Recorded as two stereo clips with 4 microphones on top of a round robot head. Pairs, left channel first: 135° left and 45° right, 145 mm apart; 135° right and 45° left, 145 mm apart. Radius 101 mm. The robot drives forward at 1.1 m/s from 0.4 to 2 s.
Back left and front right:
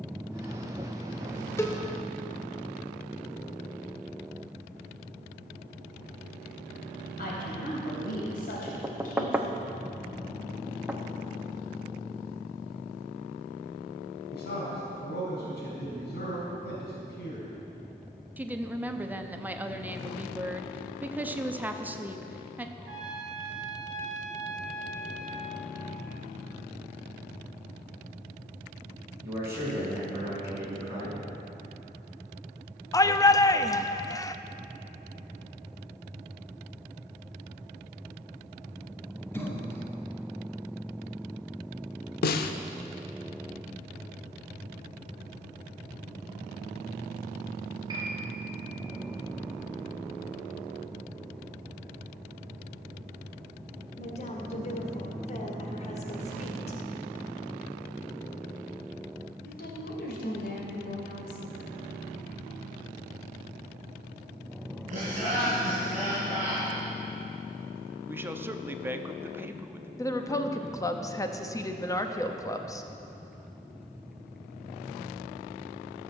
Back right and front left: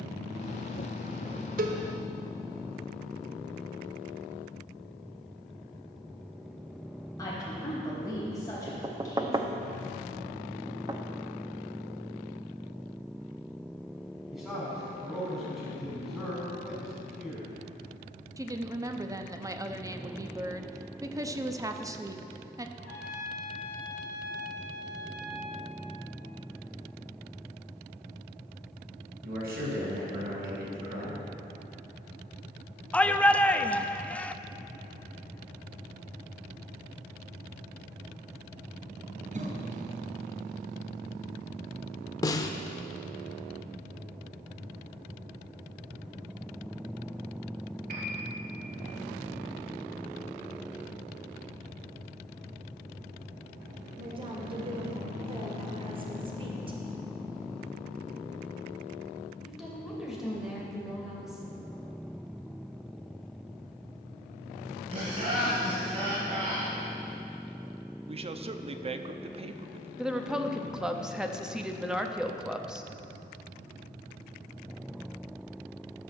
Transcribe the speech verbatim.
I cannot believe such a confusing. Besides, Lois rejected reserved place here. She didn't remember then that my other name would be Bird, because she was half asleep, and You are sure then that Bernard committed the crime? Are you ready? Madame de Villefort fell at her husband's feet. Den wundersten der Bewohners. We shall certainly bankrupt the paper. The Republican clubs had seceded monarchical clubs.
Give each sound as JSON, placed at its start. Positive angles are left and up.
{"t": 1.6, "sound": "a cowbell", "azimuth_deg": 65, "distance_m": 1.1}
{"t": 7.2, "sound": "a woman speaking", "azimuth_deg": 155, "distance_m": 4.0}
{"t": 8.7, "sound": "knocking", "azimuth_deg": 25, "distance_m": 0.9}
{"t": 14.3, "sound": "a man speaking", "azimuth_deg": 135, "distance_m": 5.0}
{"t": 18.4, "sound": "a woman speaking", "azimuth_deg": 20, "distance_m": 0.8}
{"t": 22.8, "sound": "a trumpet", "azimuth_deg": -130, "distance_m": 2.5}
{"t": 29.2, "sound": "a man speaking", "azimuth_deg": 30, "distance_m": 4.5}
{"t": 32.9, "sound": "a shout", "azimuth_deg": 155, "distance_m": 0.6}
{"t": 39.3, "sound": "a cough", "azimuth_deg": 65, "distance_m": 2.0}
{"t": 42.2, "sound": "a snare drum", "azimuth_deg": 155, "distance_m": 0.6}
{"t": 47.9, "sound": "a piano", "azimuth_deg": 20, "distance_m": 3.5}
{"t": 54.0, "sound": "a woman speaking", "azimuth_deg": 95, "distance_m": 1.9}
{"t": 59.4, "sound": "a woman speaking", "azimuth_deg": 130, "distance_m": 2.5}
{"t": 64.9, "sound": "laughter", "azimuth_deg": 0, "distance_m": 4.0}
{"t": 68.1, "sound": "a man speaking", "azimuth_deg": 25, "distance_m": 0.8}
{"t": 70.0, "sound": "a woman speaking", "azimuth_deg": 120, "distance_m": 0.9}